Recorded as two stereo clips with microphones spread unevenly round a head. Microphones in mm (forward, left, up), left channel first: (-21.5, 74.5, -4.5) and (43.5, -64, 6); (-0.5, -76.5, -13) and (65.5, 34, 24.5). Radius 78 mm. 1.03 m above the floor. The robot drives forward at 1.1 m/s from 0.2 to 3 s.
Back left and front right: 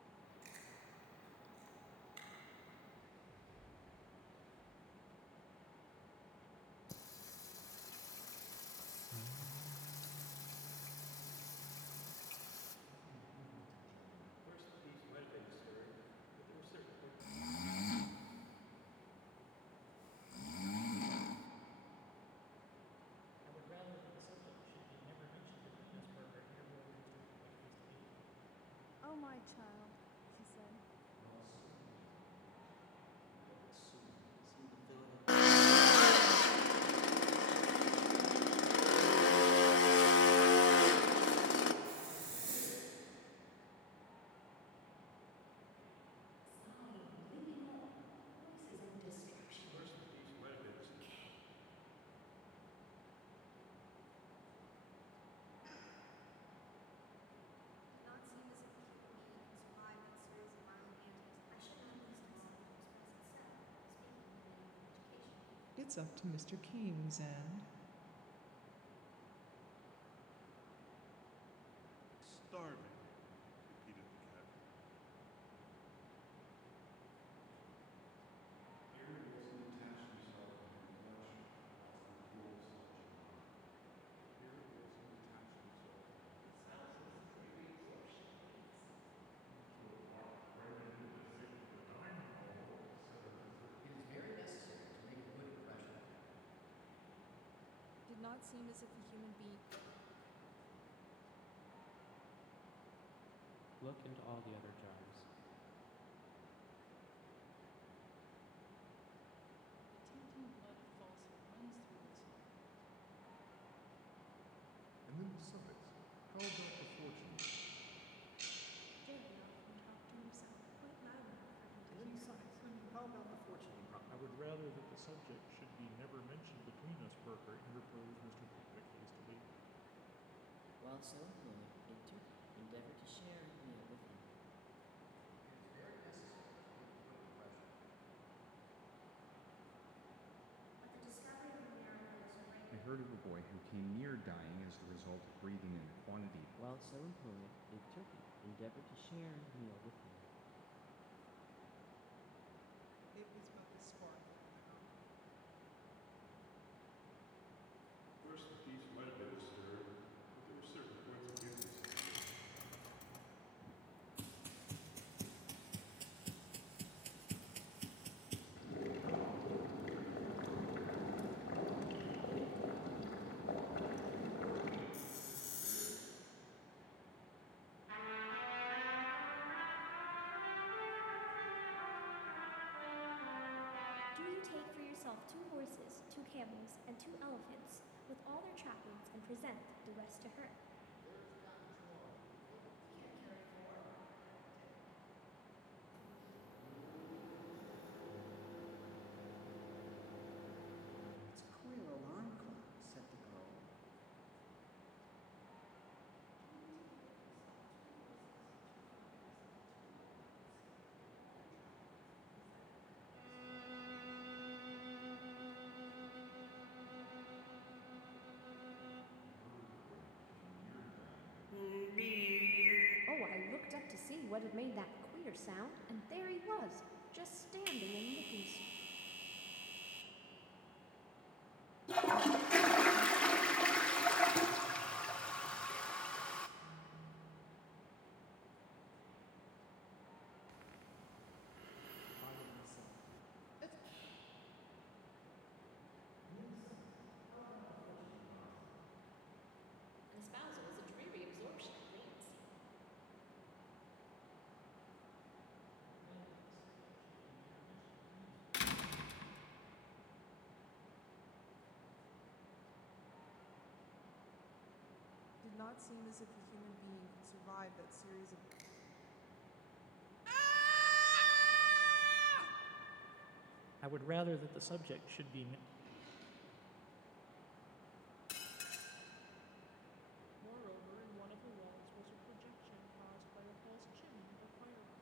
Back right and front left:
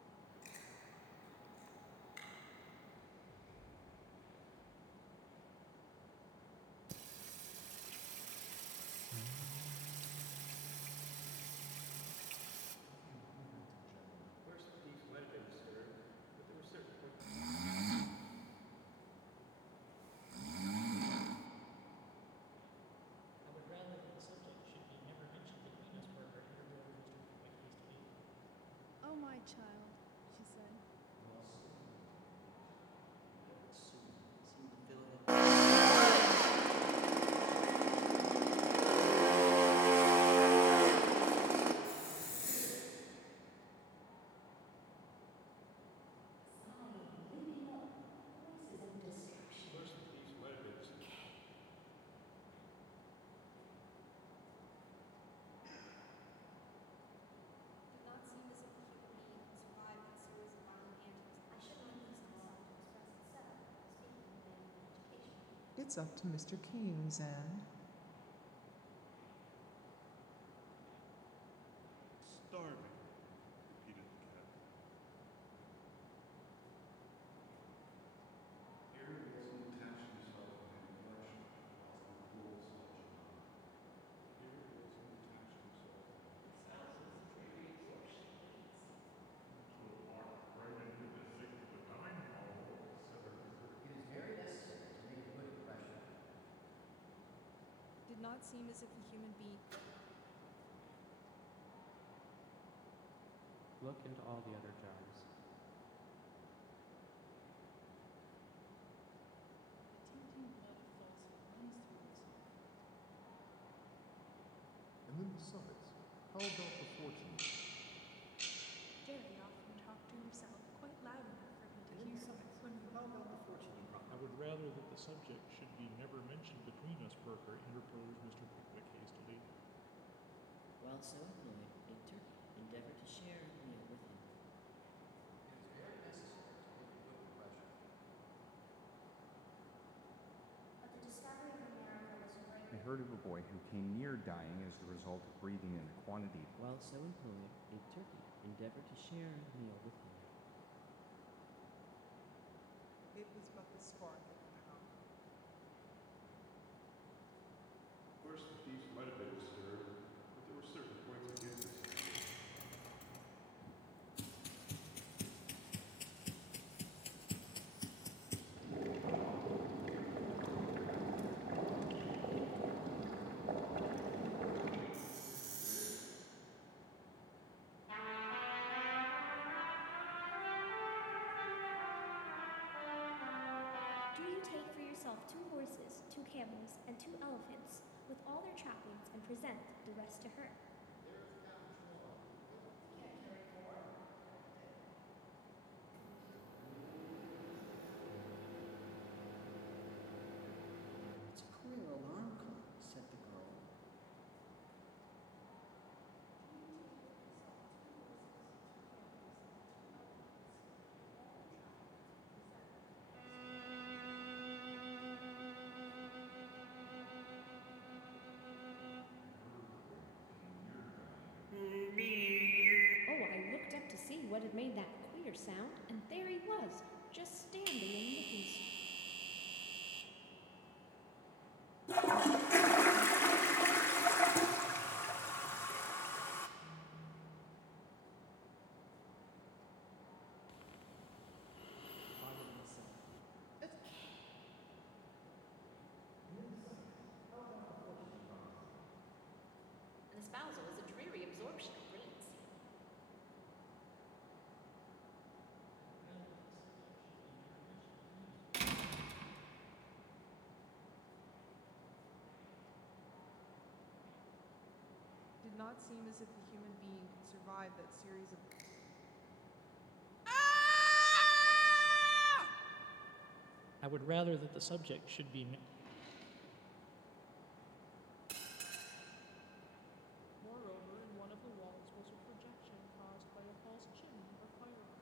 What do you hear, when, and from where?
0.4 s chewing: 95° right, 3.5 m; by 4.8 s 130° right, 5 m
6.9 s singing: 65° left, 0.9 m
12.9 s a man speaking: 35° right, 4.5 m
14.5 s a man speaking: 90° left, 2.5 m
17.2 s snoring: 90° left, 0.8 m
23.4 s a man speaking: 10° left, 4 m
29.0 s a woman speaking: 50° left, 0.6 m
31.1 s a man speaking: 165° right, 8.5 m
33.7 s a man speaking: 50° left, 2.5 m
35.3 s a drill: 135° left, 0.9 m
41.8 s a zipper: 130° right, 6 m
46.5 s a woman speaking: 160° left, 6 m
49.7 s a man speaking: 75° right, 3.5 m
51.0 s whispering: 30° right, 0.9 m
55.6 s a cough: 160° right, 2.5 m
57.9 s a woman speaking: 80° right, 2.5 m
61.5 s a woman speaking: 150° left, 4.5 m
65.8 s a woman speaking: 90° right, 0.8 m
72.2 s a man speaking: 25° left, 1.5 m
78.9 s a man speaking: 120° right, 6.5 m
84.4 s a man speaking: 175° right, 2.5 m
86.4 s a woman speaking: 95° right, 3.5 m
89.5 s a man speaking: 80° right, 7.5 m
93.8 s a man speaking: 160° left, 5.5 m
98.1 s a woman speaking: 120° right, 0.5 m
99.7 s a microwave: 90° left, 2 m
103.8 s a man speaking: 130° left, 0.7 m
109.9 s a woman speaking: 150° right, 1.5 m
115.1 s a man speaking: 75° right, 1.2 m
116.4 s ticking: 40° right, 6 m
119.0 s a woman speaking: 40° right, 2.5 m
121.9 s a man speaking: 25° left, 3 m
124.1 s a man speaking: 10° left, 0.9 m
130.8 s a man speaking: 125° right, 1.5 m
135.4 s a man speaking: 5° left, 5 m
140.8 s a woman speaking: 60° right, 6 m
142.7 s a man speaking: 60° right, 0.6 m
146.6 s a man speaking: 35° left, 0.5 m
153.2 s a woman speaking: 60° right, 1.7 m
158.2 s a man speaking: 150° left, 3 m
161.3 s a dropped coin: 175° left, 1.3 m
163.6 s footsteps: 145° right, 2 m; by 168.5 s 40° right, 1.5 m
168.6 s boiling: 95° left, 3 m
174.9 s a zipper: 125° left, 4 m
177.9 s a trumpet: 70° right, 6.5 m
184.2 s a woman speaking: 110° right, 1.2 m
191.0 s a man speaking: 130° right, 4.5 m
192.8 s a man speaking: 155° left, 6 m
195.9 s a microwave: 50° left, 2.5 m
201.3 s a man speaking: 10° left, 1.8 m
206.4 s a woman speaking: 50° right, 6.5 m
213.1 s a violin: straight ahead, 1.0 m
219.2 s a man speaking: 170° left, 8 m
221.5 s singing: 60° left, 1.2 m
223.1 s a woman speaking: 140° right, 1.3 m
227.7 s a bell: 15° left, 1.1 m
231.9 s a toilet flushing: 170° right, 0.7 m
236.6 s a phone buzzing: 60° right, 8 m
240.5 s breathing: 70° right, 0.9 m
242.2 s a woman speaking: 100° left, 1.2 m
243.8 s whispering: 40° right, 8 m
246.3 s a man speaking: 140° left, 4 m
250.1 s a woman speaking: 20° right, 3.5 m
255.8 s a man speaking: 135° right, 9.5 m
258.5 s a door slam: 115° left, 1.0 m
265.4 s a woman speaking: 165° left, 0.7 m
268.5 s a finger snap: 150° right, 2.5 m
270.3 s a scream: 50° right, 0.9 m
273.8 s a man speaking: 10° left, 0.6 m
275.7 s a drawer: 35° right, 5 m
278.3 s dishes clattering: 115° left, 2 m
280.4 s a woman speaking: 105° right, 1.3 m